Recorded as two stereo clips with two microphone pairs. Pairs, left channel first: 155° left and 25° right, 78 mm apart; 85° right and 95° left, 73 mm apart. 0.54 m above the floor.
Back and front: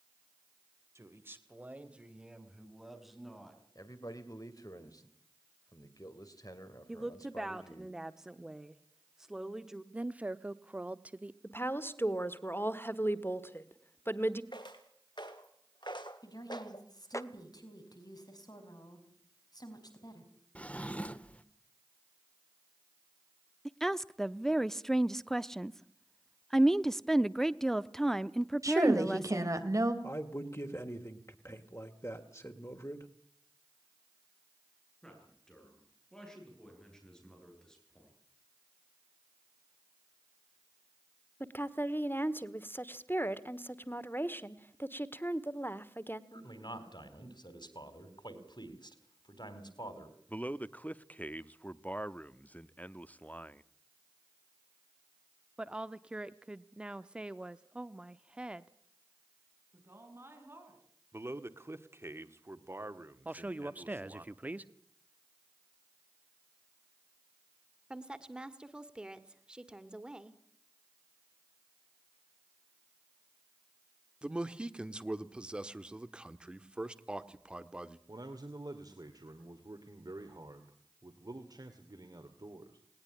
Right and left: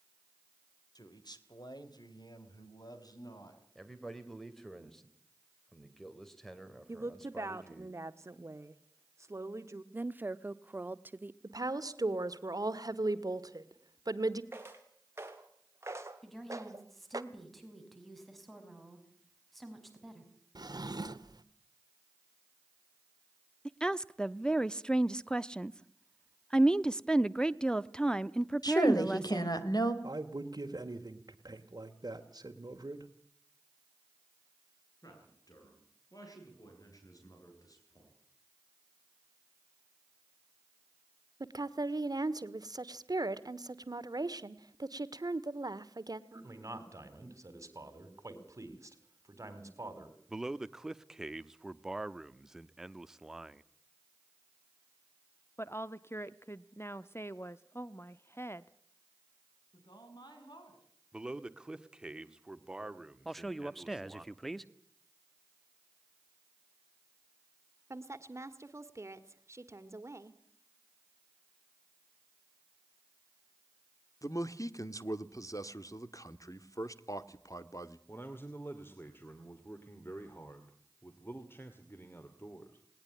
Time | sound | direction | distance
0.9 | a man speaking | 75° right | 2.5 m
3.8 | a man speaking | 170° right | 2.5 m
6.9 | a woman speaking | 55° left | 1.0 m
9.9 | a woman speaking | 40° left | 0.8 m
11.4 | a woman speaking | 100° left | 1.5 m
14.5 | footsteps | 150° left | 4 m
16.2 | a woman speaking | 175° right | 5 m
20.6 | a drawer | 85° left | 1.0 m
23.6 | a woman speaking | 135° right | 0.7 m
28.6 | a woman speaking | 65° right | 2.5 m
30.0 | a man speaking | 110° left | 1.7 m
35.0 | a man speaking | 125° right | 10 m
41.4 | a woman speaking | 95° left | 1.2 m
46.3 | a man speaking | 140° left | 4 m
50.3 | a man speaking | 170° left | 0.7 m
55.6 | a woman speaking | 95° right | 0.7 m
59.7 | a woman speaking | 80° right | 7 m
61.1 | a man speaking | 15° left | 1.4 m
63.2 | a man speaking | 10° right | 0.8 m
67.9 | a woman speaking | 50° left | 1.7 m
74.2 | a man speaking | 100° right | 1.2 m
78.1 | a man speaking | 35° right | 2.5 m